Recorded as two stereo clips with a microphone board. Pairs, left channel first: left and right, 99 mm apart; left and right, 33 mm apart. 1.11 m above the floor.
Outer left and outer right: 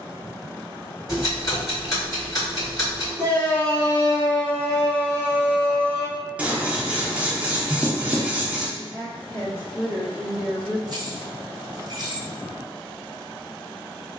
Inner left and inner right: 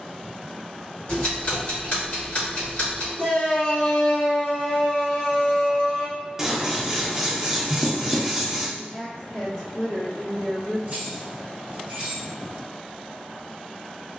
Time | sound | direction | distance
1.1 | ticking | 35° left (ahead or behind) | 1.8 m
3.2 | a shout | 25° left (ahead or behind) | 0.5 m
6.4 | scissors | 15° right (ahead or behind) | 0.5 m
8.8 | a woman speaking | 15° left (ahead or behind) | 1.8 m
10.9 | keys jangling | 45° right (ahead or behind) | 0.7 m